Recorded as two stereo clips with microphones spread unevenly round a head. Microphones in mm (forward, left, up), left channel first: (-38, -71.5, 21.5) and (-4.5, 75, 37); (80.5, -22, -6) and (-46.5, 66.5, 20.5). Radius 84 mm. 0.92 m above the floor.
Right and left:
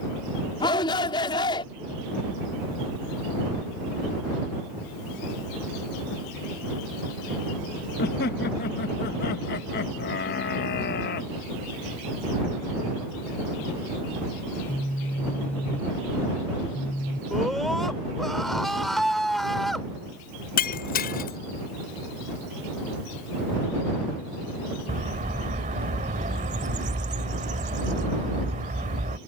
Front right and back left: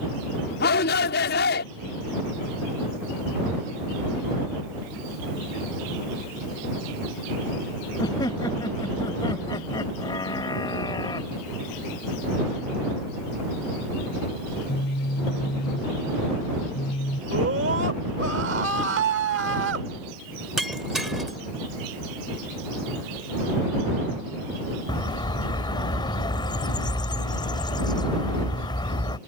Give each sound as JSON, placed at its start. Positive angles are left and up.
{"t": 0.6, "sound": "a shout", "azimuth_deg": -40}
{"t": 8.0, "sound": "laughter", "azimuth_deg": -100}
{"t": 14.5, "sound": "a phone buzzing", "azimuth_deg": -20}
{"t": 17.3, "sound": "a scream", "azimuth_deg": 170}
{"t": 20.6, "sound": "breaking glass", "azimuth_deg": -130}
{"t": 24.9, "sound": "a bird", "azimuth_deg": 30}